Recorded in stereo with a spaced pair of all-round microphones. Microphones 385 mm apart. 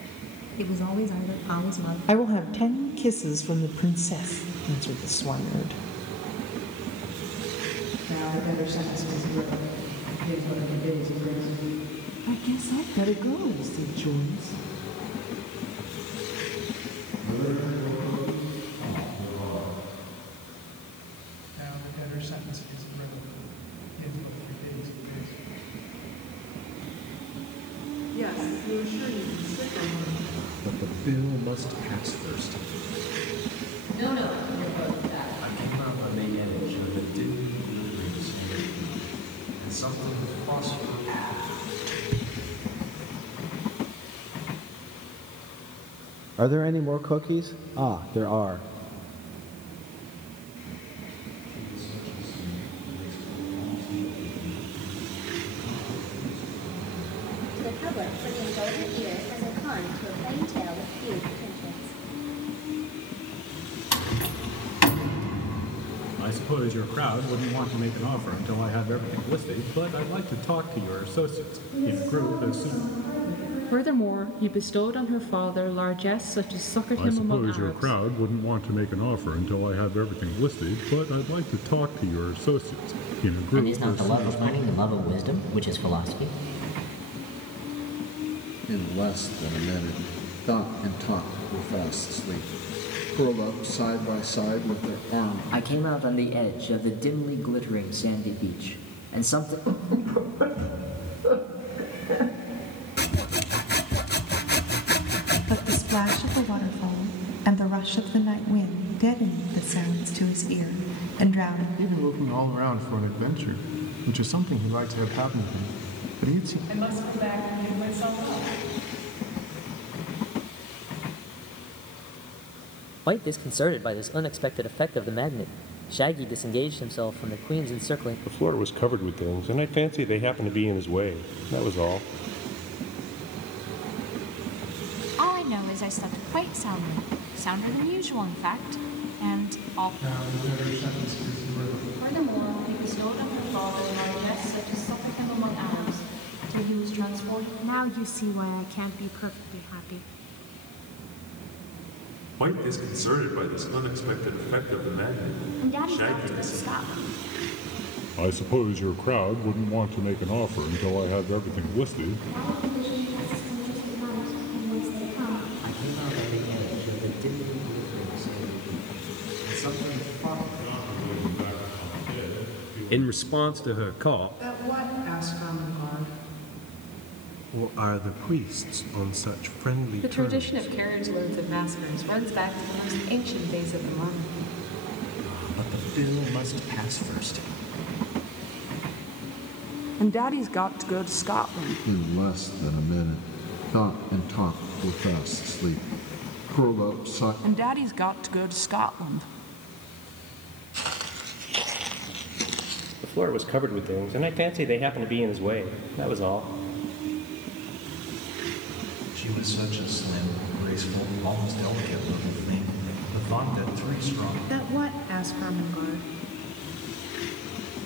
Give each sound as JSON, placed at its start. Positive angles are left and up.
{"t": 0.6, "sound": "a woman speaking", "side_deg": 45, "distance_m": 1.7}
{"t": 2.1, "sound": "a woman speaking", "side_deg": 15, "distance_m": 1.1}
{"t": 8.1, "sound": "a man speaking", "side_deg": -30, "distance_m": 7.5}
{"t": 12.3, "sound": "a woman speaking", "side_deg": 50, "distance_m": 1.4}
{"t": 17.2, "sound": "a man speaking", "side_deg": 45, "distance_m": 8.0}
{"t": 21.6, "sound": "a man speaking", "side_deg": 90, "distance_m": 4.5}
{"t": 28.1, "sound": "a woman speaking", "side_deg": 35, "distance_m": 3.0}
{"t": 30.3, "sound": "a man speaking", "side_deg": -25, "distance_m": 1.3}
{"t": 33.9, "sound": "a woman speaking", "side_deg": 25, "distance_m": 7.5}
{"t": 35.4, "sound": "a man speaking", "side_deg": 75, "distance_m": 4.5}
{"t": 41.1, "sound": "whispering", "side_deg": -60, "distance_m": 1.9}
{"t": 46.4, "sound": "a man speaking", "side_deg": -10, "distance_m": 0.6}
{"t": 51.5, "sound": "a man speaking", "side_deg": 25, "distance_m": 8.0}
{"t": 57.6, "sound": "a woman speaking", "side_deg": -10, "distance_m": 3.5}
{"t": 63.9, "sound": "a door slam", "side_deg": 85, "distance_m": 1.8}
{"t": 66.2, "sound": "a man speaking", "side_deg": 40, "distance_m": 1.6}
{"t": 71.7, "sound": "a woman speaking", "side_deg": 30, "distance_m": 7.5}
{"t": 73.7, "sound": "a woman speaking", "side_deg": 35, "distance_m": 1.1}
{"t": 77.0, "sound": "a man speaking", "side_deg": 40, "distance_m": 0.5}
{"t": 83.5, "sound": "a man speaking", "side_deg": 70, "distance_m": 1.6}
{"t": 88.7, "sound": "a man speaking", "side_deg": 25, "distance_m": 1.6}
{"t": 95.5, "sound": "a man speaking", "side_deg": 50, "distance_m": 1.4}
{"t": 99.7, "sound": "laughter", "side_deg": -45, "distance_m": 1.8}
{"t": 103.0, "sound": "sawing", "side_deg": 25, "distance_m": 0.7}
{"t": 105.5, "sound": "a woman speaking", "side_deg": 80, "distance_m": 1.8}
{"t": 111.8, "sound": "a man speaking", "side_deg": -70, "distance_m": 1.3}
{"t": 116.7, "sound": "a woman speaking", "side_deg": 80, "distance_m": 6.0}
{"t": 123.1, "sound": "a man speaking", "side_deg": 10, "distance_m": 0.5}
{"t": 128.3, "sound": "a man speaking", "side_deg": 20, "distance_m": 0.6}
{"t": 135.2, "sound": "a woman speaking", "side_deg": -70, "distance_m": 0.9}
{"t": 140.0, "sound": "a man speaking", "side_deg": 5, "distance_m": 8.0}
{"t": 142.0, "sound": "a woman speaking", "side_deg": -75, "distance_m": 4.5}
{"t": 147.6, "sound": "a woman speaking", "side_deg": 45, "distance_m": 1.0}
{"t": 152.4, "sound": "a man speaking", "side_deg": -75, "distance_m": 3.0}
{"t": 155.6, "sound": "a woman speaking", "side_deg": -80, "distance_m": 2.0}
{"t": 158.2, "sound": "a man speaking", "side_deg": 20, "distance_m": 0.9}
{"t": 162.3, "sound": "a woman speaking", "side_deg": -10, "distance_m": 9.5}
{"t": 165.6, "sound": "a man speaking", "side_deg": -60, "distance_m": 3.5}
{"t": 170.5, "sound": "a man speaking", "side_deg": 30, "distance_m": 8.5}
{"t": 172.9, "sound": "a man speaking", "side_deg": 35, "distance_m": 0.5}
{"t": 174.4, "sound": "a woman speaking", "side_deg": 40, "distance_m": 4.5}
{"t": 177.5, "sound": "a man speaking", "side_deg": -45, "distance_m": 0.9}
{"t": 180.0, "sound": "a woman speaking", "side_deg": -75, "distance_m": 2.5}
{"t": 185.2, "sound": "a man speaking", "side_deg": -75, "distance_m": 2.0}
{"t": 190.0, "sound": "a woman speaking", "side_deg": 10, "distance_m": 0.8}
{"t": 191.9, "sound": "a man speaking", "side_deg": 55, "distance_m": 0.9}
{"t": 197.4, "sound": "a woman speaking", "side_deg": -85, "distance_m": 0.5}
{"t": 200.7, "sound": "footsteps", "side_deg": -45, "distance_m": 1.8}
{"t": 203.0, "sound": "a man speaking", "side_deg": -20, "distance_m": 1.1}
{"t": 209.2, "sound": "a man speaking", "side_deg": -75, "distance_m": 5.5}
{"t": 214.5, "sound": "a woman speaking", "side_deg": -35, "distance_m": 1.9}